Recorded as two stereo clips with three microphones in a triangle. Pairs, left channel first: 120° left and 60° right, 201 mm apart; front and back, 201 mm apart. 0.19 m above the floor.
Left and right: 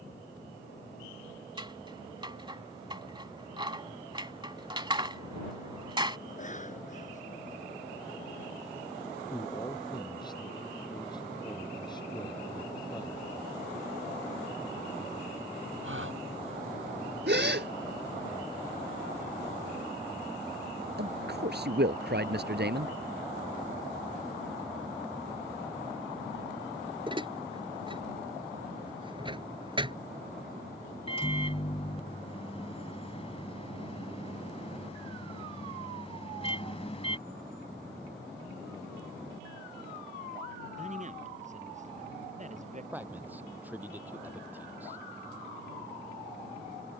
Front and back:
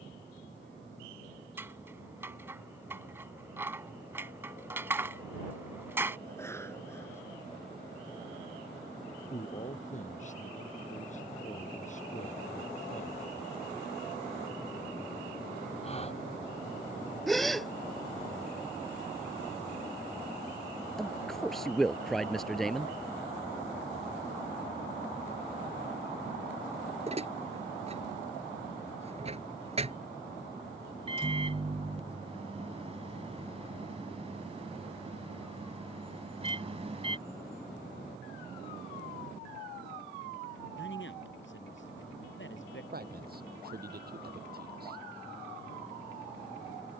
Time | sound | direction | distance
1.6 | scissors | 110° right | ?
6.3 | a cough | 75° left | ?
9.3 | a man speaking | 50° left | ?
15.8 | a gasp | 60° right | ?
17.3 | a gasp | 90° right | ?
21.0 | a man speaking | 90° right | ?
27.1 | dishes clattering | 125° right | ?
31.1 | a microwave | 150° left | ?
40.8 | a man speaking | 10° right | ?
42.9 | a man speaking | 140° right | ?